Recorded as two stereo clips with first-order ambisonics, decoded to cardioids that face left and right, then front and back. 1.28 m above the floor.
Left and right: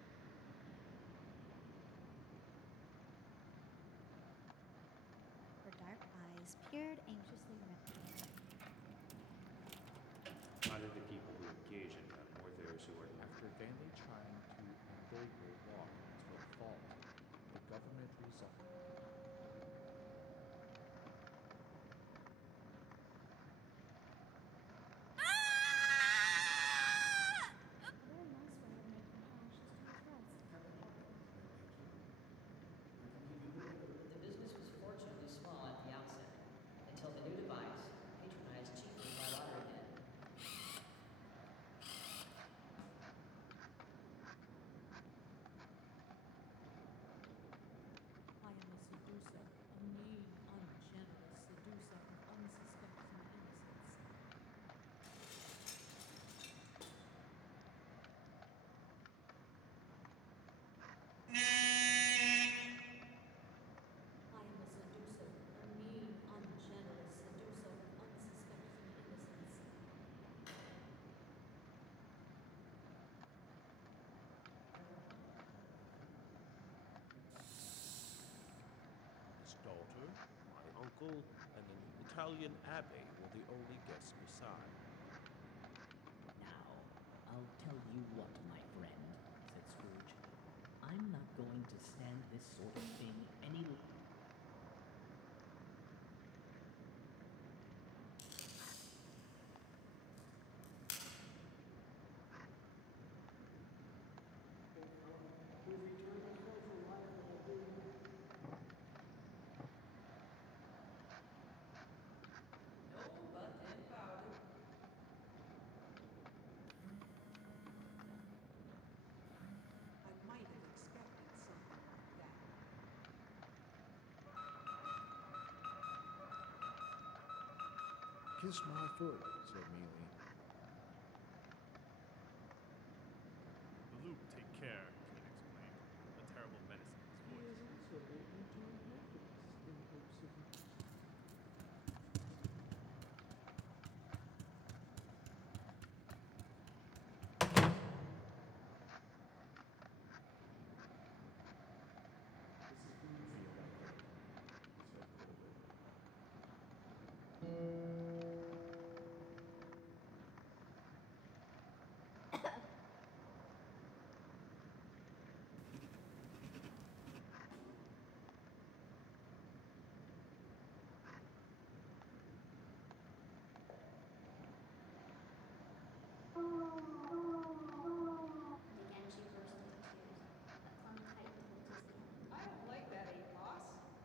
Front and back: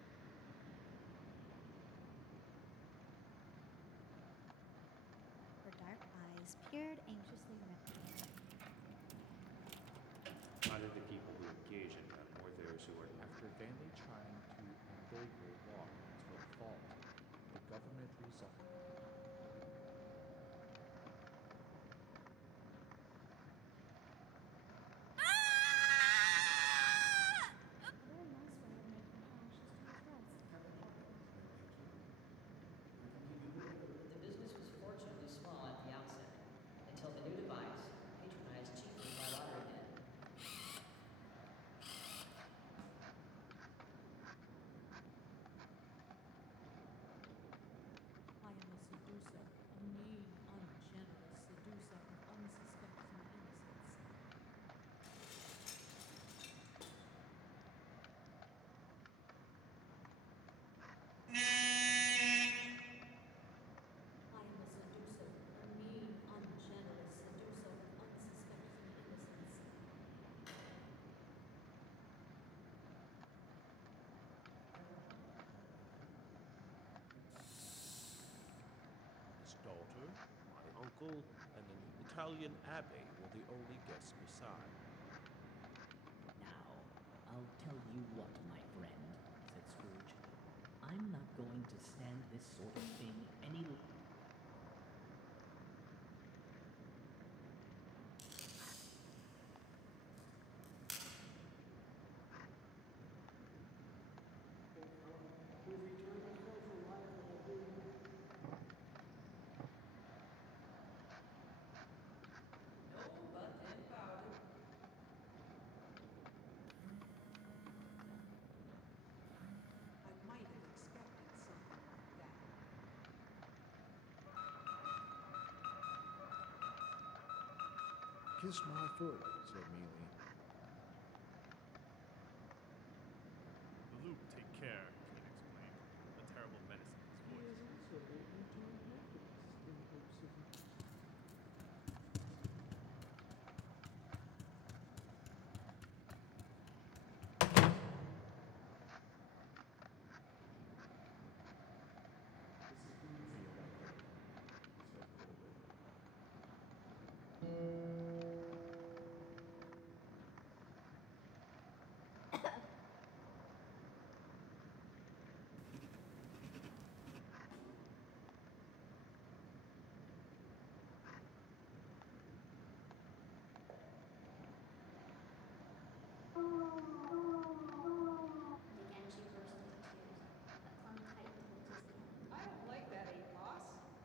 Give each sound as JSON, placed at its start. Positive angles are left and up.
{"t": 5.6, "sound": "a woman speaking", "azimuth_deg": -20, "distance_m": 1.6}
{"t": 7.9, "sound": "keys jangling", "azimuth_deg": -150, "distance_m": 0.5}
{"t": 10.7, "sound": "a man speaking", "azimuth_deg": 180, "distance_m": 2.5}
{"t": 13.2, "sound": "a man speaking", "azimuth_deg": 100, "distance_m": 1.0}
{"t": 18.6, "sound": "a guitar", "azimuth_deg": 30, "distance_m": 3.5}
{"t": 25.2, "sound": "a scream", "azimuth_deg": -155, "distance_m": 0.5}
{"t": 28.0, "sound": "a woman speaking", "azimuth_deg": -120, "distance_m": 1.2}
{"t": 30.5, "sound": "a man speaking", "azimuth_deg": 170, "distance_m": 9.0}
{"t": 34.0, "sound": "a man speaking", "azimuth_deg": 55, "distance_m": 5.0}
{"t": 39.0, "sound": "a camera shutter", "azimuth_deg": 60, "distance_m": 1.3}
{"t": 42.8, "sound": "a snare drum", "azimuth_deg": 125, "distance_m": 3.5}
{"t": 48.4, "sound": "a woman speaking", "azimuth_deg": 75, "distance_m": 1.7}
{"t": 55.0, "sound": "dishes clattering", "azimuth_deg": 50, "distance_m": 3.0}
{"t": 61.3, "sound": "a car horn", "azimuth_deg": -125, "distance_m": 4.5}
{"t": 64.3, "sound": "a woman speaking", "azimuth_deg": -10, "distance_m": 5.5}
{"t": 70.5, "sound": "a drawer", "azimuth_deg": 65, "distance_m": 10.0}
{"t": 74.7, "sound": "a man speaking", "azimuth_deg": -175, "distance_m": 7.0}
{"t": 77.3, "sound": "a hiss", "azimuth_deg": -85, "distance_m": 2.5}
{"t": 79.4, "sound": "a man speaking", "azimuth_deg": 100, "distance_m": 0.5}
{"t": 86.4, "sound": "a man speaking", "azimuth_deg": 100, "distance_m": 1.0}
{"t": 92.8, "sound": "a snare drum", "azimuth_deg": -20, "distance_m": 2.5}
{"t": 98.2, "sound": "tape being pulled", "azimuth_deg": 100, "distance_m": 7.0}
{"t": 104.8, "sound": "a man speaking", "azimuth_deg": 95, "distance_m": 3.0}
{"t": 108.4, "sound": "a crack", "azimuth_deg": 165, "distance_m": 0.6}
{"t": 112.8, "sound": "a woman speaking", "azimuth_deg": 35, "distance_m": 8.0}
{"t": 116.7, "sound": "a phone buzzing", "azimuth_deg": -160, "distance_m": 3.0}
{"t": 120.0, "sound": "a woman speaking", "azimuth_deg": -70, "distance_m": 3.0}
{"t": 124.3, "sound": "an alarm", "azimuth_deg": 15, "distance_m": 2.5}
{"t": 128.4, "sound": "a man speaking", "azimuth_deg": 55, "distance_m": 0.8}
{"t": 133.9, "sound": "a man speaking", "azimuth_deg": -165, "distance_m": 0.7}
{"t": 137.2, "sound": "a woman speaking", "azimuth_deg": 25, "distance_m": 1.0}
{"t": 140.5, "sound": "tape being pulled", "azimuth_deg": -65, "distance_m": 2.0}
{"t": 147.4, "sound": "a door slam", "azimuth_deg": 10, "distance_m": 0.6}
{"t": 152.7, "sound": "a man speaking", "azimuth_deg": -100, "distance_m": 2.5}
{"t": 157.4, "sound": "a guitar", "azimuth_deg": -160, "distance_m": 4.0}
{"t": 162.3, "sound": "a cough", "azimuth_deg": 15, "distance_m": 0.6}
{"t": 165.6, "sound": "writing", "azimuth_deg": -125, "distance_m": 0.6}
{"t": 167.5, "sound": "a snare drum", "azimuth_deg": 40, "distance_m": 7.5}
{"t": 173.7, "sound": "dishes clattering", "azimuth_deg": 140, "distance_m": 2.5}
{"t": 176.3, "sound": "an alarm", "azimuth_deg": 0, "distance_m": 0.6}
{"t": 178.7, "sound": "a woman speaking", "azimuth_deg": 105, "distance_m": 5.5}
{"t": 182.3, "sound": "a woman speaking", "azimuth_deg": 135, "distance_m": 4.5}